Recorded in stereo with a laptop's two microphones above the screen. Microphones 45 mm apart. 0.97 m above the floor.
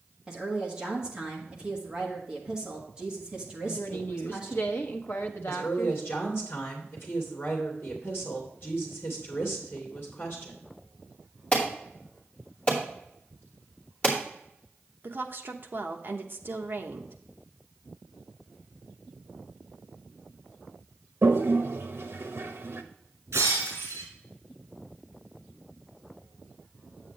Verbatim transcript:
As early as John's time, if he is the writer of the epistle, Jesus' historicity was questioned. Today, inquired the doctor. As early as John's time, if he is the writer of the epistle, Jesus' historicity was questioned. The clock struck twelve, and it still rained.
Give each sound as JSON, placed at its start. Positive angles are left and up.
{"t": 0.3, "sound": "a woman speaking", "side_deg": -15, "distance_m": 1.6}
{"t": 3.7, "sound": "a woman speaking", "side_deg": 60, "distance_m": 1.1}
{"t": 5.5, "sound": "a woman speaking", "side_deg": 45, "distance_m": 2.5}
{"t": 11.5, "sound": "an alarm", "side_deg": 30, "distance_m": 2.5}
{"t": 15.0, "sound": "a woman speaking", "side_deg": -50, "distance_m": 1.0}
{"t": 21.2, "sound": "a toilet flushing", "side_deg": -60, "distance_m": 1.0}
{"t": 23.3, "sound": "breaking glass", "side_deg": -70, "distance_m": 5.0}